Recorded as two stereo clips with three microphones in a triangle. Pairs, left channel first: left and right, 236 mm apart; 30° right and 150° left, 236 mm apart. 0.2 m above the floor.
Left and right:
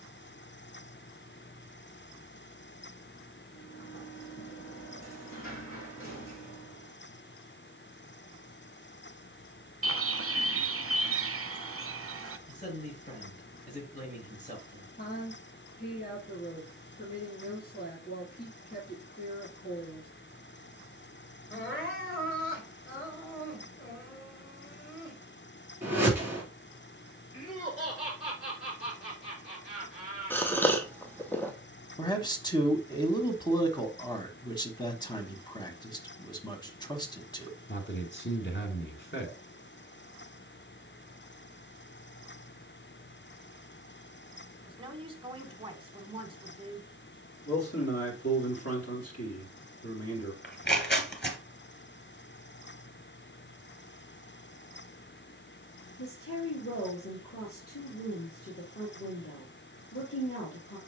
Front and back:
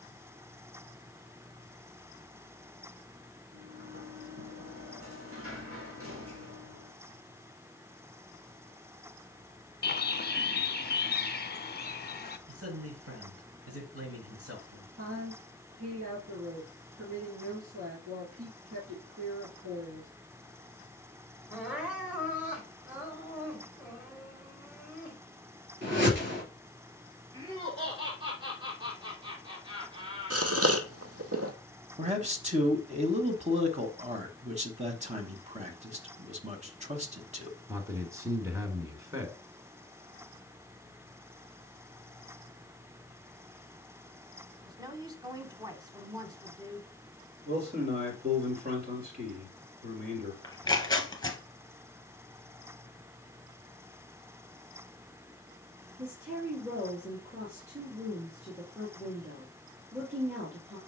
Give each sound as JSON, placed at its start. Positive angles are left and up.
{"t": 3.5, "sound": "a sliding door", "azimuth_deg": 120, "distance_m": 3.0}
{"t": 9.8, "sound": "a bird", "azimuth_deg": -75, "distance_m": 0.6}
{"t": 12.5, "sound": "a man speaking", "azimuth_deg": 145, "distance_m": 4.0}
{"t": 15.0, "sound": "a woman speaking", "azimuth_deg": 140, "distance_m": 3.0}
{"t": 21.5, "sound": "crying", "azimuth_deg": 65, "distance_m": 2.5}
{"t": 25.8, "sound": "a whoosh", "azimuth_deg": -170, "distance_m": 3.0}
{"t": 27.3, "sound": "laughter", "azimuth_deg": 85, "distance_m": 3.5}
{"t": 30.3, "sound": "a gasp", "azimuth_deg": 170, "distance_m": 1.1}
{"t": 32.0, "sound": "a man speaking", "azimuth_deg": 140, "distance_m": 1.3}
{"t": 37.7, "sound": "a man speaking", "azimuth_deg": 75, "distance_m": 1.8}
{"t": 44.6, "sound": "a woman speaking", "azimuth_deg": -145, "distance_m": 1.3}
{"t": 47.5, "sound": "a man speaking", "azimuth_deg": 105, "distance_m": 4.5}
{"t": 50.4, "sound": "tearing paper", "azimuth_deg": 45, "distance_m": 1.4}
{"t": 56.0, "sound": "a woman speaking", "azimuth_deg": 70, "distance_m": 3.0}